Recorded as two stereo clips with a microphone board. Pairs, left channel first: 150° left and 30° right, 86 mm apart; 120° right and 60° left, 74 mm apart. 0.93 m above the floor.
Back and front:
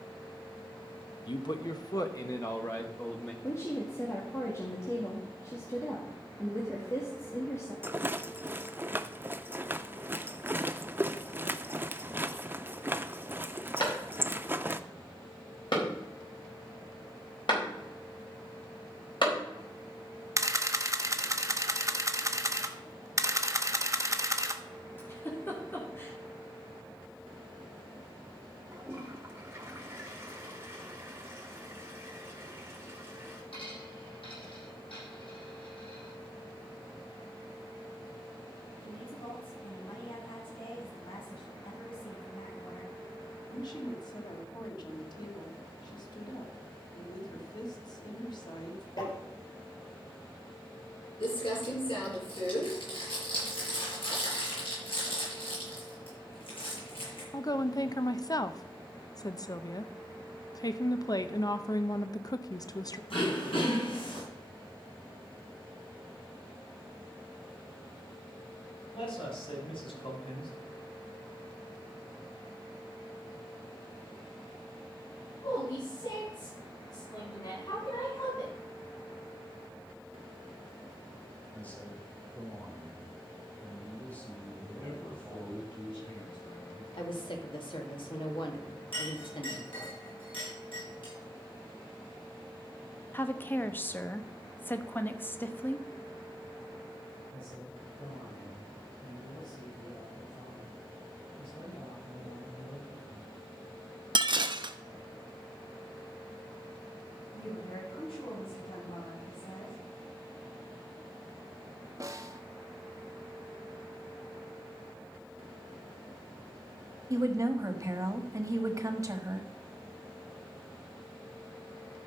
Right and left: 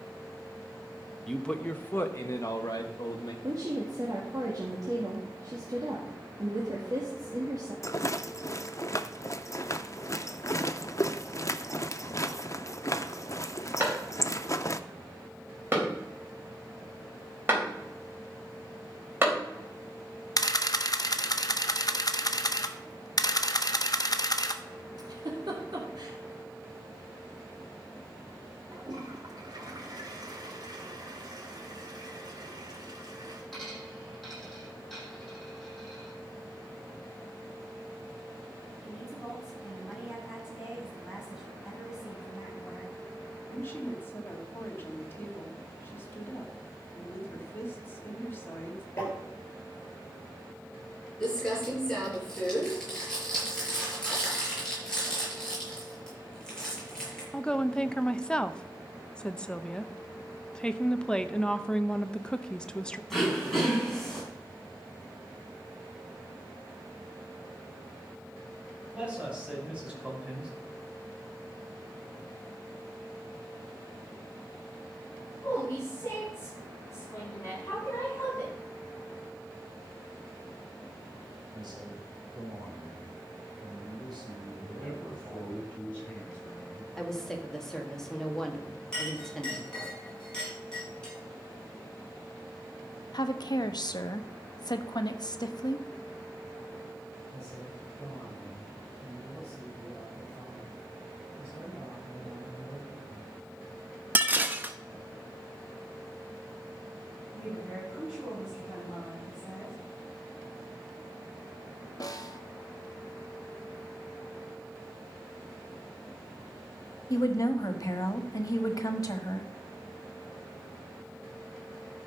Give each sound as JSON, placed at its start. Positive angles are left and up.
{"t": 1.3, "sound": "a man speaking", "azimuth_deg": 160, "distance_m": 1.0}
{"t": 3.4, "sound": "a woman speaking", "azimuth_deg": 100, "distance_m": 2.0}
{"t": 7.8, "sound": "a rattle", "azimuth_deg": -90, "distance_m": 0.5}
{"t": 13.8, "sound": "a clap", "azimuth_deg": 125, "distance_m": 4.0}
{"t": 20.4, "sound": "a camera shutter", "azimuth_deg": -85, "distance_m": 0.7}
{"t": 25.0, "sound": "a giggle", "azimuth_deg": 85, "distance_m": 2.5}
{"t": 28.7, "sound": "a toilet flushing", "azimuth_deg": 35, "distance_m": 2.0}
{"t": 33.5, "sound": "a dropped coin", "azimuth_deg": 155, "distance_m": 7.0}
{"t": 38.8, "sound": "a woman speaking", "azimuth_deg": 145, "distance_m": 6.5}
{"t": 43.5, "sound": "a woman speaking", "azimuth_deg": 180, "distance_m": 2.0}
{"t": 49.0, "sound": "tapping", "azimuth_deg": 180, "distance_m": 7.0}
{"t": 51.2, "sound": "crumpling", "azimuth_deg": 160, "distance_m": 7.0}
{"t": 57.3, "sound": "a woman speaking", "azimuth_deg": 165, "distance_m": 0.5}
{"t": 63.1, "sound": "throat clearing", "azimuth_deg": 155, "distance_m": 4.5}
{"t": 68.9, "sound": "a man speaking", "azimuth_deg": 140, "distance_m": 5.5}
{"t": 75.4, "sound": "a woman speaking", "azimuth_deg": -170, "distance_m": 5.5}
{"t": 81.5, "sound": "a man speaking", "azimuth_deg": 75, "distance_m": 4.0}
{"t": 84.6, "sound": "a man speaking", "azimuth_deg": 170, "distance_m": 6.0}
{"t": 87.0, "sound": "a woman speaking", "azimuth_deg": 160, "distance_m": 1.9}
{"t": 88.9, "sound": "a clink", "azimuth_deg": 165, "distance_m": 6.0}
{"t": 93.1, "sound": "a woman speaking", "azimuth_deg": -145, "distance_m": 0.9}
{"t": 97.3, "sound": "a man speaking", "azimuth_deg": 150, "distance_m": 5.0}
{"t": 104.2, "sound": "dishes clattering", "azimuth_deg": -5, "distance_m": 0.6}
{"t": 107.3, "sound": "a woman speaking", "azimuth_deg": 145, "distance_m": 6.5}
{"t": 112.0, "sound": "a snare drum", "azimuth_deg": -80, "distance_m": 0.8}
{"t": 117.1, "sound": "a woman speaking", "azimuth_deg": -80, "distance_m": 1.3}